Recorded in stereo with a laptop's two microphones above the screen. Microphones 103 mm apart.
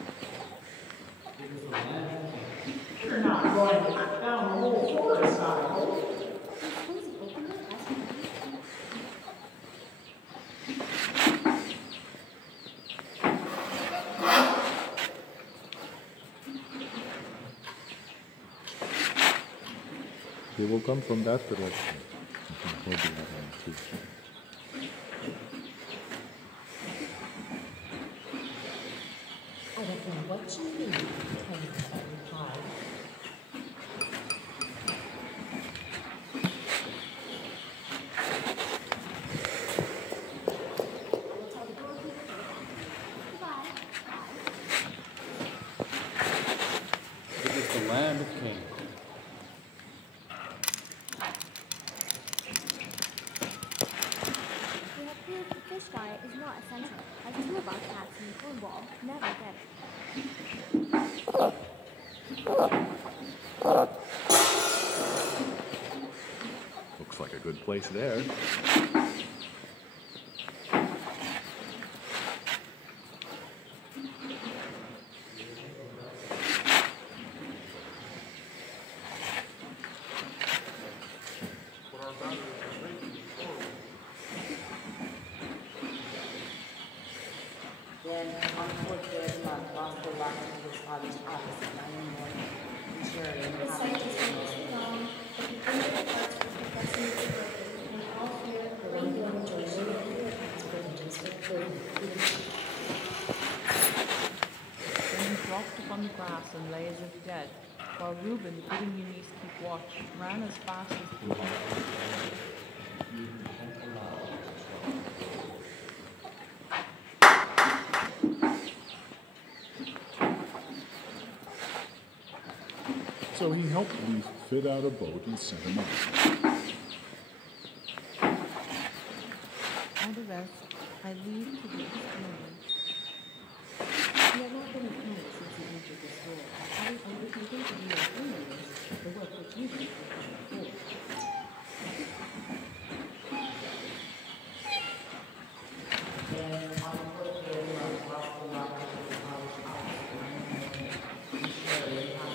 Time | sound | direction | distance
1.4 | a man speaking | 70° right (ahead or behind) | 9 m
3.0 | a woman speaking | 20° right (ahead or behind) | 10 m
6.6 | a woman speaking | 40° right (ahead or behind) | 2 m
13.5 | sawing | 10° right (ahead or behind) | 6 m
17.4 | ticking | 15° right (ahead or behind) | 5 m
20.6 | a man speaking | 60° left (ahead or behind) | 0.7 m
25.2 | a thud | 45° left (ahead or behind) | 1.7 m
29.8 | a woman speaking | 70° left (ahead or behind) | 3.5 m
34.0 | tapping | 35° left (ahead or behind) | 1.3 m
36.4 | a snare drum | 15° right (ahead or behind) | 0.5 m
39.8 | running footsteps | 15° right (ahead or behind) | 2 m
41.3 | a woman speaking | 30° right (ahead or behind) | 3 m
47.4 | a man speaking | 55° right (ahead or behind) | 1.8 m
50.6 | crushing | 10° right (ahead or behind) | 1.0 m
55.0 | a woman speaking | 20° right (ahead or behind) | 1.0 m
61.3 | a squeak | 20° right (ahead or behind) | 0.5 m
64.3 | breaking glass | 40° right (ahead or behind) | 8 m
67.0 | a man speaking | 20° left (ahead or behind) | 1.0 m
75.3 | a man speaking | 5° right (ahead or behind) | 9.5 m
81.9 | a man speaking | 10° left (ahead or behind) | 4.5 m
88.0 | a woman speaking | 30° left (ahead or behind) | 3 m
93.6 | a woman speaking | 70° right (ahead or behind) | 5.5 m
98.8 | a woman speaking | 75° right (ahead or behind) | 5 m
102.2 | a blender | 85° left | 2 m
103.7 | cutlery clinking | 65° left (ahead or behind) | 0.7 m
105.1 | a woman speaking | 10° right (ahead or behind) | 1.1 m
111.2 | a man speaking | 80° right | 7.5 m
117.2 | a clap | 5° right (ahead or behind) | 0.6 m
123.3 | a man speaking | 55° right (ahead or behind) | 1.0 m
130.0 | a woman speaking | 10° left (ahead or behind) | 1.1 m
132.7 | a chime | 45° left (ahead or behind) | 4 m
134.3 | a woman speaking | 70° left (ahead or behind) | 1.8 m
141.2 | a cat meowing | 70° right (ahead or behind) | 1.5 m
146.3 | a woman speaking | 15° left (ahead or behind) | 8.5 m